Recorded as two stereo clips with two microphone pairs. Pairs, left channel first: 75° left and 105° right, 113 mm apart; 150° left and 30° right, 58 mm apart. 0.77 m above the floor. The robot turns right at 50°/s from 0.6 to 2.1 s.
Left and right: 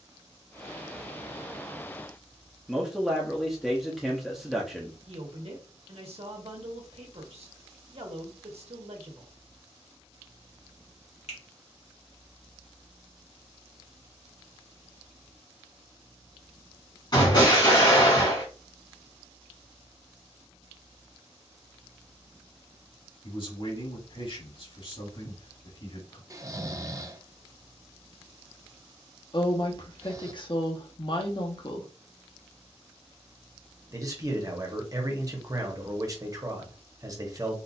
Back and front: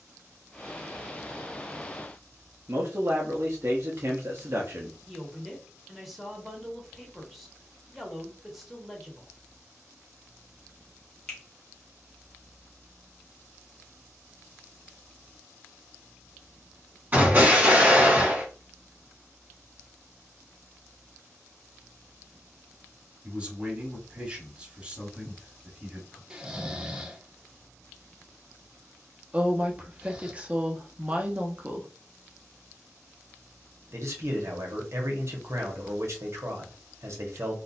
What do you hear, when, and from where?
2.7 s a man speaking: 20° right, 0.8 m
5.1 s a woman speaking: 115° right, 1.4 m
11.3 s a finger snap: 80° left, 1.5 m
17.1 s an explosion: 30° left, 1.8 m
23.2 s a man speaking: 45° left, 2.5 m
26.3 s snoring: 90° right, 0.5 m
29.3 s a woman speaking: 35° left, 0.9 m
33.9 s a man speaking: 50° right, 1.2 m